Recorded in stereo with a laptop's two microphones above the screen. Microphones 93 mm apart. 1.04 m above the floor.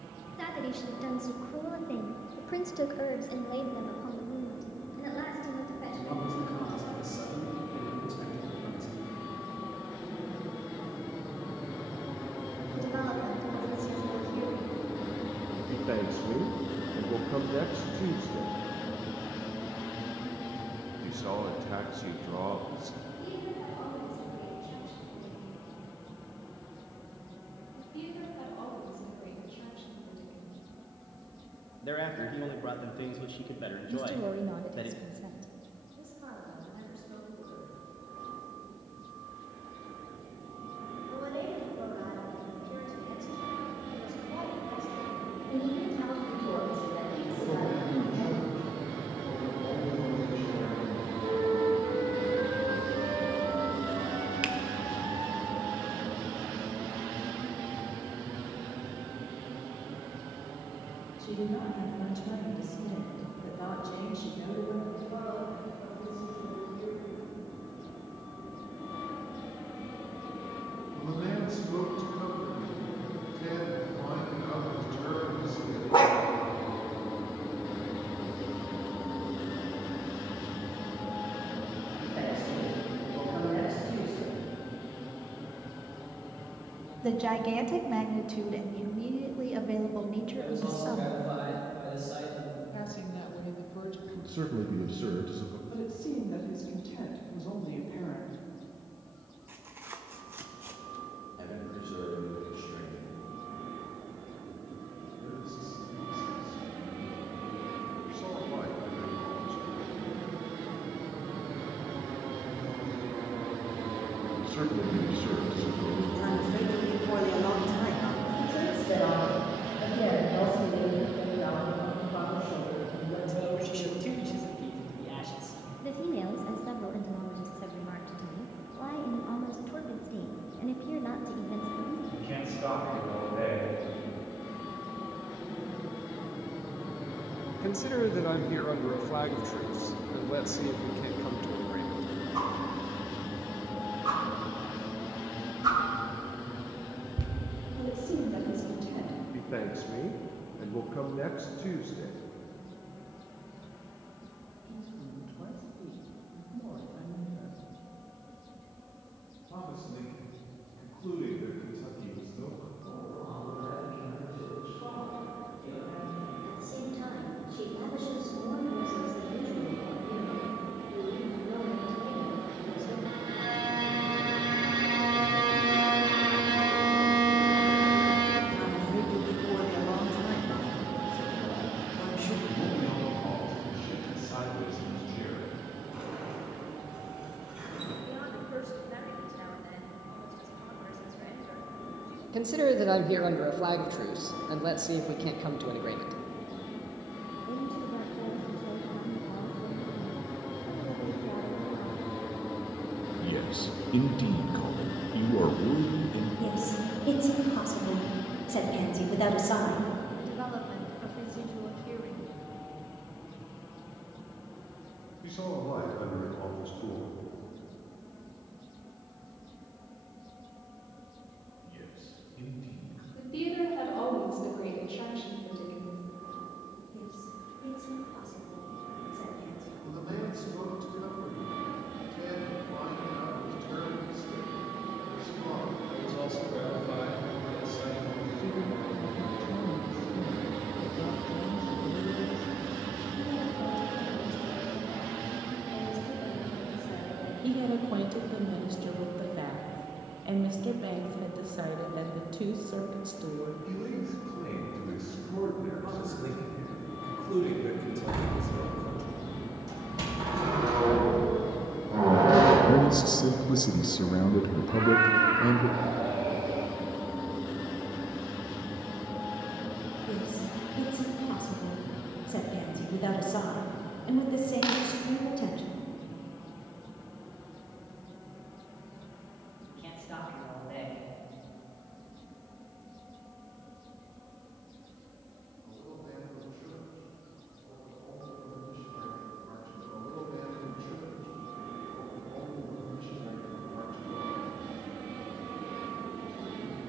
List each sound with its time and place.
0.4 s a woman speaking: centre (ahead or behind), 1.7 m; by 6.9 s 30° left (ahead or behind), 2.5 m
5.9 s a man speaking: 45° left (ahead or behind), 4 m
12.7 s a woman speaking: 35° right (ahead or behind), 2 m
15.7 s a man speaking: 25° right (ahead or behind), 0.7 m
21.0 s a man speaking: 40° right (ahead or behind), 0.6 m
23.0 s a woman speaking: 40° left (ahead or behind), 3 m
27.8 s a woman speaking: 70° left (ahead or behind), 2 m
31.8 s a man speaking: 55° left (ahead or behind), 0.9 m
33.9 s a woman speaking: 60° right (ahead or behind), 0.8 m
36.0 s a woman speaking: 70° right (ahead or behind), 2.5 m
41.1 s a woman speaking: 50° right (ahead or behind), 4.5 m
45.5 s a woman speaking: 75° left (ahead or behind), 2 m
47.3 s a man speaking: 35° left (ahead or behind), 1.2 m
51.2 s a flute: 75° right (ahead or behind), 3 m
54.4 s a finger snap: 15° right (ahead or behind), 0.5 m
61.2 s a woman speaking: 45° left (ahead or behind), 3 m
64.9 s a woman speaking: 80° left, 5 m
70.9 s a man speaking: 15° left (ahead or behind), 4.5 m
75.9 s a dog barking: 60° left (ahead or behind), 1.0 m
82.0 s a man speaking: 15° right (ahead or behind), 2.0 m
87.0 s a woman speaking: 10° right (ahead or behind), 0.8 m
90.4 s a man speaking: 10° right (ahead or behind), 5 m
92.7 s a woman speaking: 75° left (ahead or behind), 1.1 m
94.1 s a man speaking: 50° right (ahead or behind), 0.8 m
95.7 s a woman speaking: 55° left (ahead or behind), 2.5 m
99.5 s tearing paper: 25° right (ahead or behind), 0.8 m
101.4 s a man speaking: 55° right (ahead or behind), 2.5 m
105.2 s a man speaking: 60° right (ahead or behind), 2.5 m
108.1 s a man speaking: 10° right (ahead or behind), 2.5 m
114.2 s a man speaking: 15° right (ahead or behind), 1.1 m
116.2 s a man speaking: 30° left (ahead or behind), 2.5 m
118.2 s a woman speaking: 80° left, 1.9 m
123.3 s a man speaking: 5° left (ahead or behind), 1.7 m
125.8 s a woman speaking: 20° left (ahead or behind), 1.0 m
132.1 s a man speaking: 20° right (ahead or behind), 4.5 m
137.6 s a man speaking: 30° left (ahead or behind), 0.6 m
142.3 s a whoosh: 50° right (ahead or behind), 1.8 m
147.8 s a woman speaking: 80° right, 2.5 m
149.3 s a man speaking: 25° left (ahead or behind), 0.8 m
154.7 s a woman speaking: 15° right (ahead or behind), 1.9 m
159.5 s a man speaking: 60° left (ahead or behind), 1.5 m
162.8 s a man speaking: 35° left (ahead or behind), 3 m
166.4 s a woman speaking: 70° right (ahead or behind), 3.5 m
173.1 s a violin: 50° right (ahead or behind), 0.9 m
178.5 s a man speaking: 25° left (ahead or behind), 1.6 m
182.5 s a man speaking: 50° left (ahead or behind), 3 m
185.9 s a sliding door: 10° right (ahead or behind), 2 m
188.1 s a woman speaking: 30° right (ahead or behind), 1.3 m
192.3 s a man speaking: 55° right (ahead or behind), 0.7 m
197.5 s a woman speaking: 70° left (ahead or behind), 0.6 m
203.2 s a man speaking: 60° left (ahead or behind), 0.7 m
206.4 s a woman speaking: 85° left, 1.6 m
210.2 s a woman speaking: 15° right (ahead or behind), 0.9 m
215.2 s a man speaking: 65° left (ahead or behind), 1.8 m
221.6 s a man speaking: 40° left (ahead or behind), 5 m
223.2 s a woman speaking: 70° left (ahead or behind), 3.5 m
226.9 s a woman speaking: 45° left (ahead or behind), 3 m
229.8 s a man speaking: 55° right (ahead or behind), 3.5 m
235.9 s a man speaking: 10° left (ahead or behind), 1.8 m
238.3 s a woman speaking: 45° left (ahead or behind), 0.6 m
243.2 s a woman speaking: 45° left (ahead or behind), 2.5 m
247.4 s a woman speaking: 55° right (ahead or behind), 1.0 m
253.6 s a man speaking: centre (ahead or behind), 3 m
255.8 s a man speaking: 30° right (ahead or behind), 3.5 m
258.0 s a door slam: 50° right (ahead or behind), 4 m
262.6 s a man speaking: 50° left (ahead or behind), 0.6 m
264.7 s a cat meowing: 45° right (ahead or behind), 0.7 m
270.1 s a woman speaking: 60° left (ahead or behind), 1.3 m
274.6 s a dropped coin: 60° left (ahead or behind), 1.1 m
279.7 s a man speaking: 15° left (ahead or behind), 2.5 m
285.6 s a man speaking: 30° right (ahead or behind), 2.5 m
289.9 s a man speaking: 65° right (ahead or behind), 3 m